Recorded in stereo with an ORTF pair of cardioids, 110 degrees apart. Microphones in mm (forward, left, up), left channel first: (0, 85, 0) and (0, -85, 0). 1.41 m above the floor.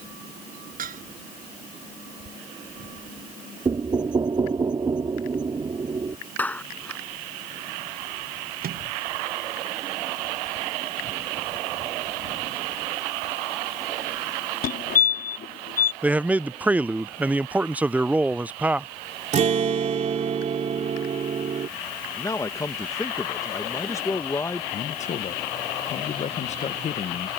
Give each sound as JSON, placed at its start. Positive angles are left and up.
{"t": 0.8, "sound": "dishes clattering", "azimuth_deg": -50}
{"t": 3.6, "sound": "knocking", "azimuth_deg": -25}
{"t": 6.4, "sound": "a clap", "azimuth_deg": 10}
{"t": 8.6, "sound": "a microwave", "azimuth_deg": -55}
{"t": 14.6, "sound": "a fire alarm", "azimuth_deg": 55}
{"t": 16.0, "sound": "a man speaking", "azimuth_deg": -10}
{"t": 19.3, "sound": "a guitar", "azimuth_deg": -40}
{"t": 22.1, "sound": "a man speaking", "azimuth_deg": 15}
{"t": 24.7, "sound": "a man speaking", "azimuth_deg": 40}